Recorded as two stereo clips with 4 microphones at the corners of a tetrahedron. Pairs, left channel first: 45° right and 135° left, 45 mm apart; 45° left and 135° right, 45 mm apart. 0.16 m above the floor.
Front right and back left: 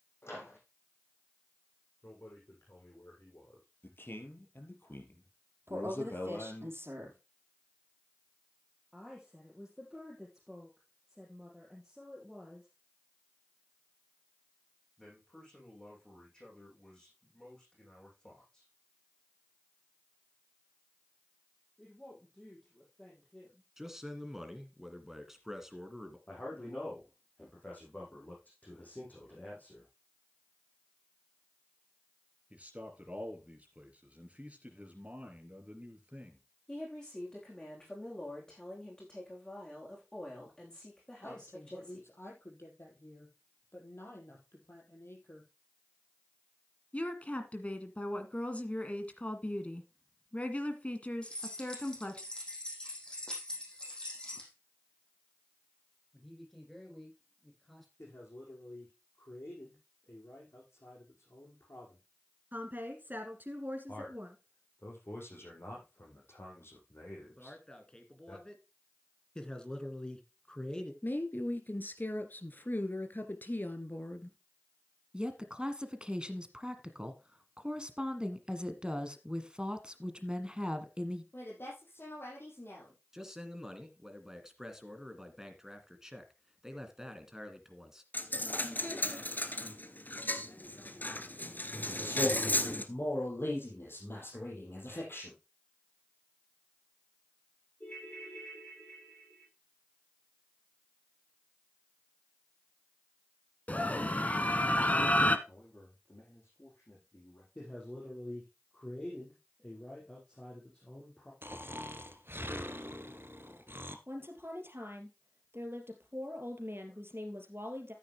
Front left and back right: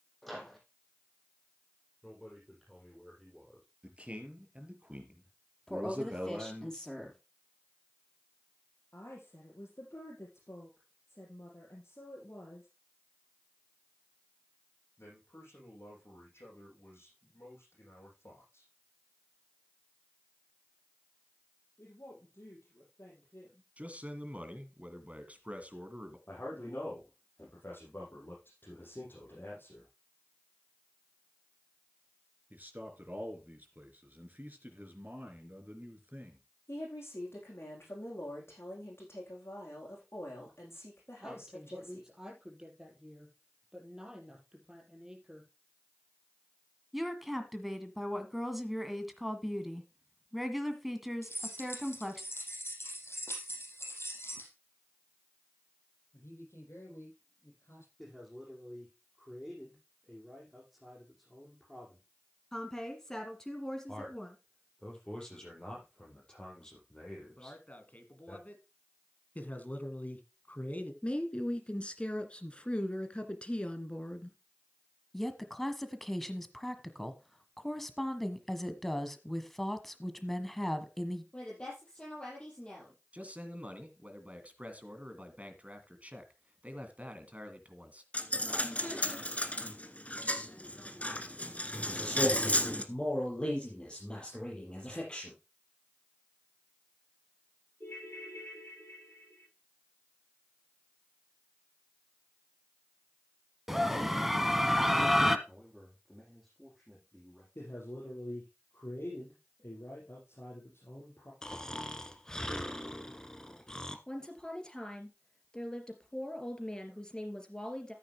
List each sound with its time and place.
0.2 s a microwave: 40° right, 5.5 m
2.0 s a man speaking: 45° right, 6.5 m
3.8 s a man speaking: 75° right, 3.5 m
5.7 s a woman speaking: 125° left, 3.5 m
8.9 s a woman speaking: 45° left, 4 m
15.0 s a man speaking: 25° left, 9 m
21.8 s a woman speaking: 35° left, 5.5 m
23.8 s a man speaking: 150° right, 1.9 m
26.3 s a man speaking: 5° left, 6.5 m
32.5 s a man speaking: 175° right, 3 m
36.7 s a woman speaking: 25° left, 10 m
41.2 s a woman speaking: 60° right, 5 m
46.9 s a woman speaking: 55° right, 1.8 m
51.2 s keys jangling: 25° left, 4.5 m
56.1 s a man speaking: 40° left, 7.5 m
58.0 s a man speaking: 40° right, 6.5 m
62.5 s a woman speaking: 125° left, 1.9 m
63.9 s a man speaking: 25° right, 6 m
67.4 s a man speaking: 15° left, 2 m
69.3 s a man speaking: 20° left, 1.9 m
71.0 s a woman speaking: 15° right, 1.9 m
75.1 s a woman speaking: 125° left, 1.3 m
81.3 s a woman speaking: 20° right, 5.5 m
83.1 s a man speaking: 155° right, 2.0 m
88.1 s a dropped coin: 10° right, 1.3 m
91.9 s a man speaking: 20° right, 5.5 m
97.8 s a ringtone: 10° left, 10 m
103.7 s a scream: 55° right, 1.3 m
105.5 s a man speaking: 40° right, 6.5 m
107.5 s a man speaking: 20° left, 5 m
111.4 s snoring: 120° left, 1.2 m
114.1 s a woman speaking: 115° left, 3 m